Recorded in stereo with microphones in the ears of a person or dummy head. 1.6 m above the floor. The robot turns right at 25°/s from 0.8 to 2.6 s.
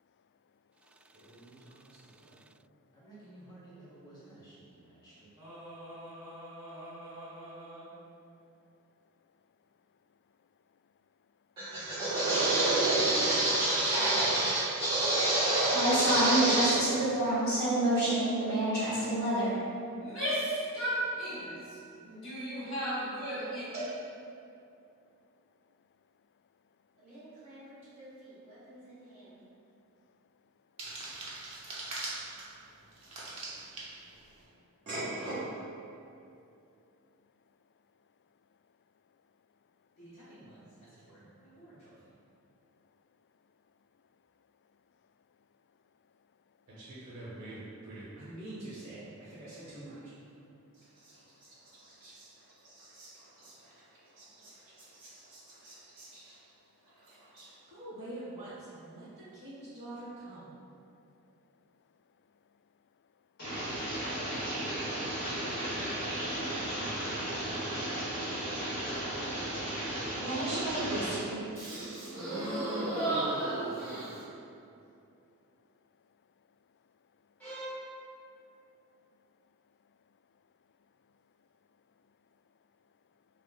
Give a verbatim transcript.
I'm making you hardly that it wasn't a she, a she. I saw him justice of the forum set in motion, the man dressed in leather. Mister Penis, do you have good in- The men clambered to their feet, weapons in hand. The attacking ones, as it were, a war trophy. And she could have made it pretty. I mean to say, I think I said too much. Go away at once and let the king's daughter come.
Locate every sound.
1.1 s a man speaking: 115° right, 0.8 m; by 2.5 s 85° right, 0.8 m
2.9 s a man speaking: 20° left (ahead or behind), 0.5 m
5.4 s singing: centre (ahead or behind), 1.4 m
11.6 s a drill: 25° right (ahead or behind), 0.8 m
15.7 s a woman speaking: 50° left (ahead or behind), 1.0 m
20.0 s a shout: 35° left (ahead or behind), 0.7 m
23.7 s a cowbell: 50° right (ahead or behind), 1.3 m
26.9 s a woman speaking: 50° right (ahead or behind), 1.8 m
30.8 s crumpling: 35° right (ahead or behind), 0.6 m
34.9 s dishes clattering: 35° right (ahead or behind), 0.9 m
40.0 s a man speaking: 65° left (ahead or behind), 0.9 m
46.7 s a man speaking: 45° right (ahead or behind), 0.6 m
48.1 s a man speaking: 45° right (ahead or behind), 1.3 m
50.7 s whispering: 75° right (ahead or behind), 1.6 m
57.7 s a woman speaking: 30° right (ahead or behind), 1.4 m
63.4 s boiling: 50° left (ahead or behind), 0.8 m
70.2 s a woman speaking: 75° right (ahead or behind), 1.4 m
71.5 s a gasp: centre (ahead or behind), 1.2 m
77.4 s a violin: 10° left (ahead or behind), 0.7 m